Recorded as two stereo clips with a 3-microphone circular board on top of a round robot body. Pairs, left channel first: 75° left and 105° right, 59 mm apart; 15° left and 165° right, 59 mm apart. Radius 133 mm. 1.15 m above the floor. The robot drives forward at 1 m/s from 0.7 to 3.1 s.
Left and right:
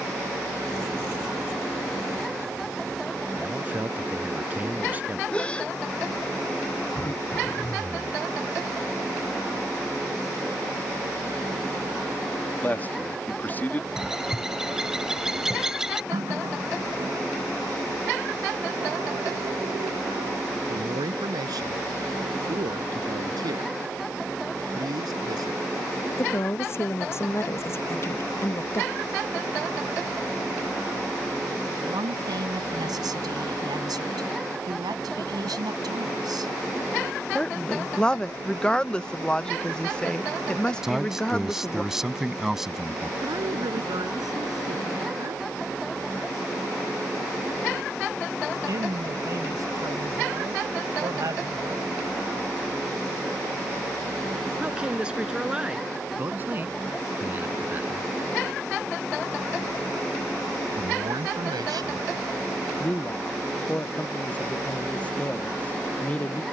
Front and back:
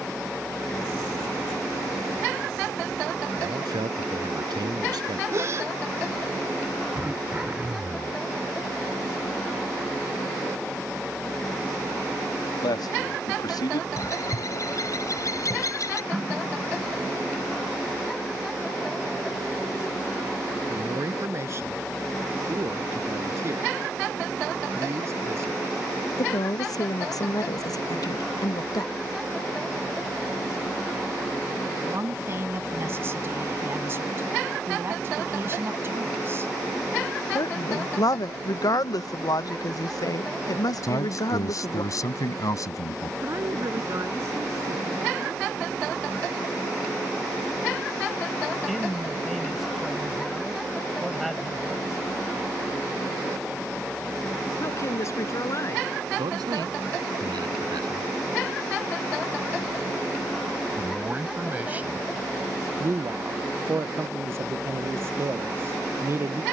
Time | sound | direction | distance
3.4 | a man speaking | 170° right | ?
5.3 | a gasp | 150° left | ?
7.0 | throat clearing | 130° left | ?
12.6 | a man speaking | 10° left | ?
14.0 | a bird | 25° right | ?
16.1 | a running tap | 90° right | ?
20.7 | a man speaking | 115° right | ?
26.2 | a woman speaking | 30° left | ?
31.8 | a woman speaking | 110° right | ?
37.4 | a woman speaking | straight ahead | ?
40.8 | a man speaking | 25° right | ?
43.2 | a woman speaking | 120° right | ?
48.7 | a woman speaking | 75° right | ?
54.6 | a man speaking | 30° right | ?
56.2 | a man speaking | 165° right | ?
60.8 | a man speaking | 100° right | ?
62.8 | a man speaking | 145° left | ?